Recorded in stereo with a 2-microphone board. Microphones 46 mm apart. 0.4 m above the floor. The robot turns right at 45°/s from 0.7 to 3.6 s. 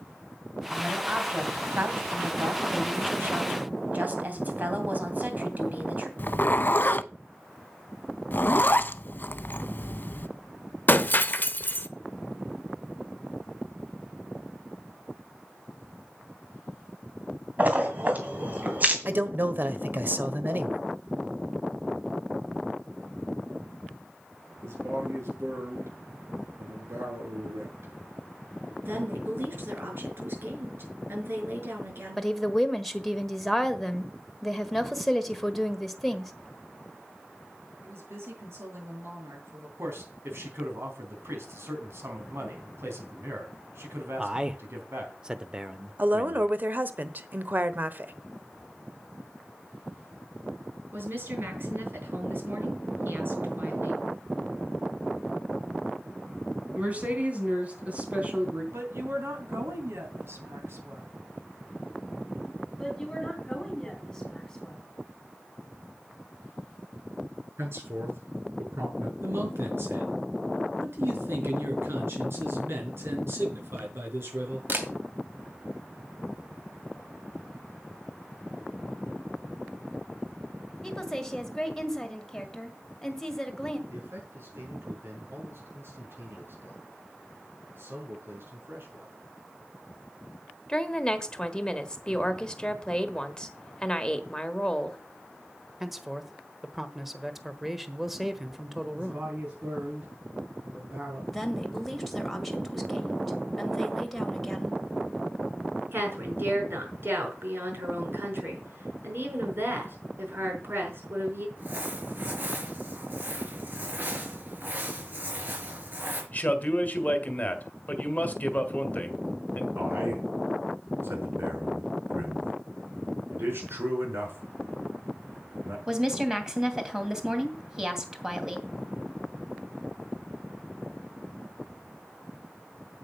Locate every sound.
0.7 s a woman speaking: 175° right, 3 m; by 6.1 s 40° right, 3 m
6.2 s a zipper: 45° left (ahead or behind), 0.6 m
10.9 s breaking glass: 45° left (ahead or behind), 0.7 m
17.6 s a splash: 35° right (ahead or behind), 2.5 m
19.1 s a man speaking: 50° right (ahead or behind), 1.3 m
24.6 s a man speaking: 75° right (ahead or behind), 6.5 m
28.8 s a woman speaking: 55° right (ahead or behind), 5.5 m
32.2 s a woman speaking: centre (ahead or behind), 1.1 m
37.8 s a woman speaking: 65° right (ahead or behind), 6 m
39.8 s a man speaking: 65° right (ahead or behind), 4 m
44.2 s a man speaking: 20° right (ahead or behind), 0.9 m
46.0 s a woman speaking: 45° right (ahead or behind), 1.0 m
50.9 s a woman speaking: 55° right (ahead or behind), 5.5 m
56.7 s a woman speaking: 30° right (ahead or behind), 3.5 m
58.7 s a woman speaking: 70° right (ahead or behind), 3 m
62.8 s a woman speaking: 15° left (ahead or behind), 4 m
67.6 s a man speaking: 70° right (ahead or behind), 7.5 m
69.2 s a man speaking: 60° right (ahead or behind), 4.5 m
74.7 s a camera shutter: 50° right (ahead or behind), 2.5 m
80.8 s a woman speaking: 15° left (ahead or behind), 2 m
83.9 s a man speaking: 55° right (ahead or behind), 6 m
90.7 s a woman speaking: 15° left (ahead or behind), 1.4 m
95.8 s a man speaking: 5° right (ahead or behind), 1.3 m
98.9 s a man speaking: 40° right (ahead or behind), 4.5 m
101.3 s a woman speaking: 5° left (ahead or behind), 2 m
105.9 s a woman speaking: 60° right (ahead or behind), 5.5 m
111.6 s crumpling: 45° right (ahead or behind), 4 m
116.3 s a man speaking: 35° left (ahead or behind), 1.7 m
119.8 s a man speaking: 60° right (ahead or behind), 6 m
125.9 s a woman speaking: 15° right (ahead or behind), 2.5 m